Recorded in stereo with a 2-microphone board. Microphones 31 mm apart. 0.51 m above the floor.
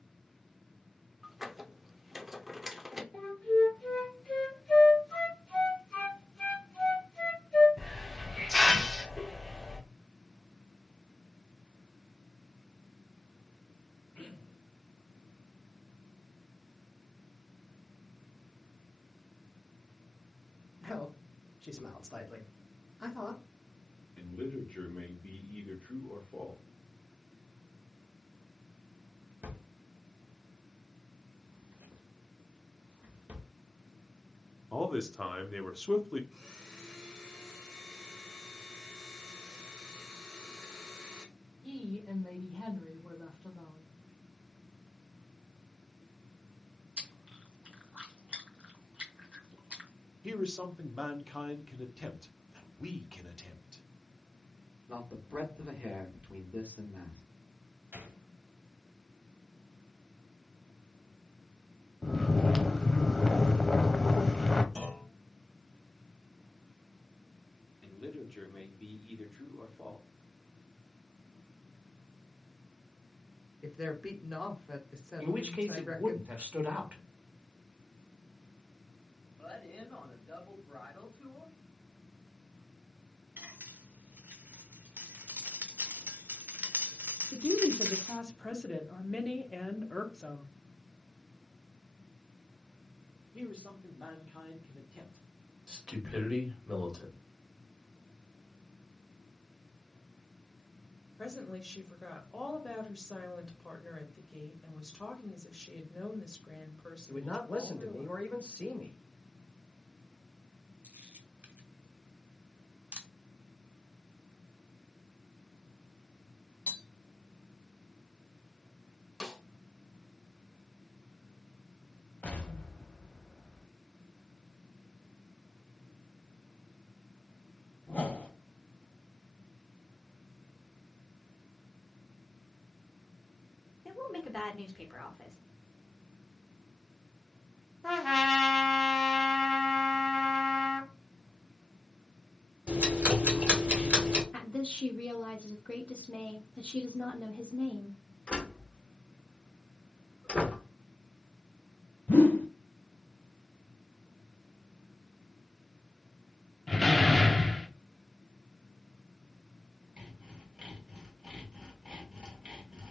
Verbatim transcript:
Oh, she smiled slightly. I thought. And literature may be either true or false. All this time, they were swiftly E and Lady Henry were left alone. Here is something mankind can attempt, that we can attempt. Not the breadth of a hair between this and that. And literature may be either true or false. If they're beaten off at the seventh, in which case I it reckon... wouldn't have stood out. Butt in on a double bridal tour? The duties of the class president are many and irksome. Here is something mankind can attempt. Stupidity militant. Presently she forgot all about her silent partner at the gate and was talking as if she had known this grand person. He would not listen to me or even see me. Make a bad newspaper office. At this she realizes with great dismay that she does not know his name.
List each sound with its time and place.
1.2 s a squeak: 10° right (ahead or behind), 0.6 m
3.1 s a flute: 25° left (ahead or behind), 1.9 m
7.8 s a hiss: 10° right (ahead or behind), 1.3 m
14.2 s throat clearing: 40° left (ahead or behind), 2.5 m
20.8 s a man speaking: 10° right (ahead or behind), 1.3 m
24.2 s a man speaking: 35° left (ahead or behind), 0.9 m
29.4 s a drawer: 65° right (ahead or behind), 1.0 m
34.7 s a man speaking: 5° right (ahead or behind), 0.6 m
36.3 s a blender: 5° left (ahead or behind), 2 m
41.6 s a woman speaking: 15° left (ahead or behind), 1.4 m
47.0 s chewing: 40° right (ahead or behind), 2.0 m
50.2 s a man speaking: 25° right (ahead or behind), 0.8 m
54.9 s a man speaking: 40° right (ahead or behind), 1.4 m
57.9 s a gunshot: 80° right, 1.3 m
62.0 s snoring: 25° left (ahead or behind), 0.6 m
64.8 s a clunk: 5° left (ahead or behind), 2.0 m
67.8 s a man speaking: 20° left (ahead or behind), 1.2 m
73.6 s a woman speaking: 25° right (ahead or behind), 1.0 m
75.2 s a man speaking: 50° right (ahead or behind), 1.3 m
79.3 s a woman speaking: 35° left (ahead or behind), 1.9 m
83.4 s cutlery clinking: 70° right (ahead or behind), 0.6 m
87.3 s a woman speaking: 15° left (ahead or behind), 0.8 m
93.3 s a man speaking: 30° right (ahead or behind), 1.2 m
95.7 s a man speaking: 25° right (ahead or behind), 1.7 m
101.2 s a woman speaking: 20° left (ahead or behind), 1.6 m
107.1 s a man speaking: 40° left (ahead or behind), 1.9 m
110.8 s a camera shutter: 50° right (ahead or behind), 0.8 m
116.7 s tapping: 65° left (ahead or behind), 0.7 m
119.2 s a snare drum: 10° left (ahead or behind), 1.2 m
122.2 s an explosion: 60° left (ahead or behind), 1.0 m
127.9 s a whoosh: 45° left (ahead or behind), 1.5 m
133.8 s a woman speaking: 20° left (ahead or behind), 1.2 m
137.8 s a trumpet: centre (ahead or behind), 1.0 m
142.7 s ticking: 50° right (ahead or behind), 1.9 m
144.3 s a woman speaking: 35° left (ahead or behind), 1.0 m
148.3 s a door slam: 35° left (ahead or behind), 0.8 m
152.1 s a whoosh: 55° left (ahead or behind), 0.7 m
156.7 s a door slam: 15° left (ahead or behind), 0.7 m
160.0 s sawing: 30° right (ahead or behind), 1.9 m